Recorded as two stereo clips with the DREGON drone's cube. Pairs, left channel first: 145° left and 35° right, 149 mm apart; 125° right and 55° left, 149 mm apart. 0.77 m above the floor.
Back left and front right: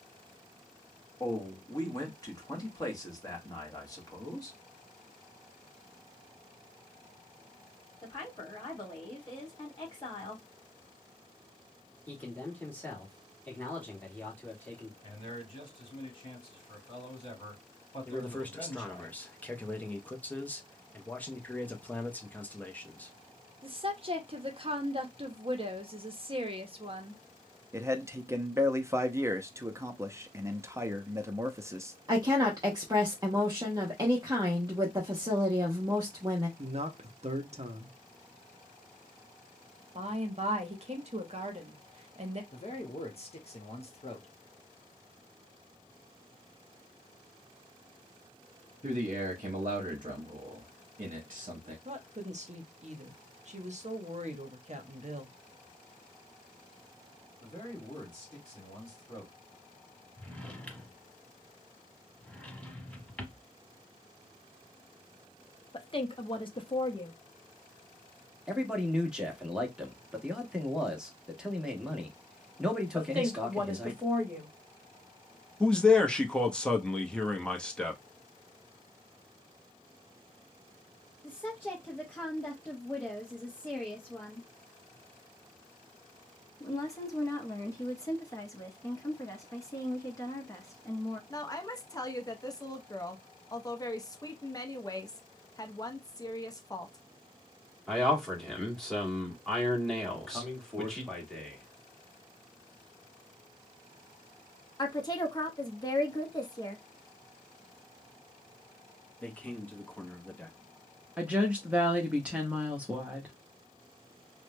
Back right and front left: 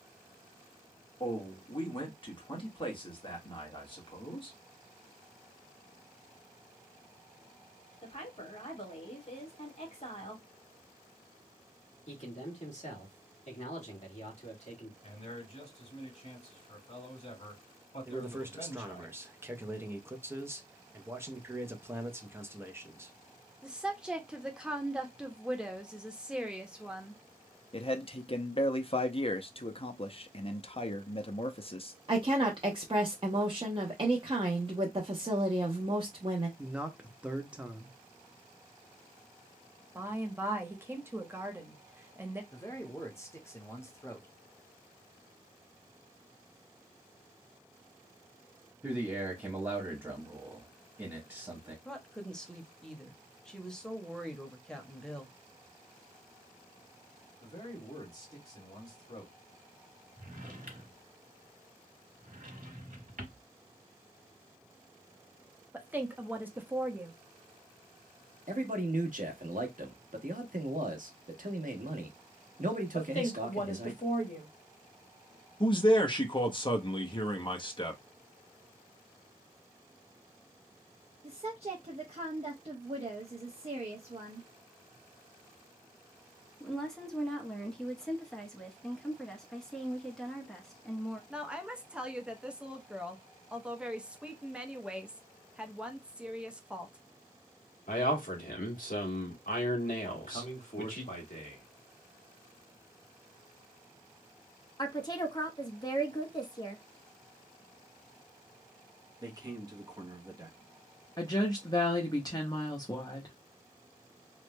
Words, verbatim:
Oh, we went to twenty places that night, I suppose. The piper, I believe, is an exile. He condemned himself, acknowledging that he ought to have taken... And there are just as many chances for a fellow as ever. But they were the first astronomers, calculating eclipses and watching the periods of planets and constellations. The subject of the conduct of widows is a serious one. It had taken barely five years to accomplish an entire metamorphosis. I cannot express emotion of any kind with the facility of most women. Not a third time. By and by, he came to a garden, and the very word sticks in one's throat. Through the air came a louder drum roll. In it, something. Trot couldn't sleep either. She was so worried over Captain Bill. The very word sticks in one's throat. But think of what is before you. Everybody knew Jeff and liked him, but the odd thing was that till he made money, nobody took but any stock in his... Think of what is before you. Who's there? She called suddenly, hearing my step. The subject of the conduct of widows is a serious one. When lessons were not learned, he would sympathize with and comfort us by saying we had done our best and more. Now, I must tell you that this little girl, although very sweet in many ways, had one serious fault. I offered him some iron nails. Coming forth he... by day. Our potato crop is very good this year. They came to the corner of the deck. I judged the valley to be ten miles wide.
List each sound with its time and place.
1.2 s a man speaking: 160° right, 1.4 m
8.0 s a woman speaking: 160° right, 1.9 m
12.1 s a man speaking: 140° right, 1.6 m
15.0 s a man speaking: 165° right, 1.8 m
18.1 s a man speaking: 90° left, 0.6 m
23.6 s a woman speaking: 25° right, 0.7 m
27.7 s a man speaking: 95° right, 0.5 m
32.1 s a woman speaking: 20° left, 0.6 m
36.6 s a man speaking: 25° right, 0.6 m
40.0 s a woman speaking: 15° right, 0.9 m
42.5 s a man speaking: 170° left, 1.0 m
48.8 s a man speaking: 10° right, 1.0 m
51.9 s a woman speaking: 40° right, 0.8 m
57.4 s a man speaking: 165° right, 1.8 m
60.2 s a drawer: 65° left, 1.1 m
65.7 s a woman speaking: 125° left, 0.7 m
68.5 s a man speaking: 50° left, 0.9 m
72.9 s a woman speaking: 115° right, 1.6 m
75.6 s a man speaking: 135° right, 0.6 m
81.2 s a woman speaking: 70° left, 0.6 m
86.6 s a woman speaking: 155° left, 0.9 m
91.3 s a woman speaking: 130° left, 0.5 m
97.9 s a man speaking: 130° right, 1.4 m
100.0 s a man speaking: 125° right, 1.4 m
104.8 s a woman speaking: 170° right, 0.8 m
109.2 s a man speaking: 75° left, 0.8 m
111.2 s a woman speaking: 105° right, 0.7 m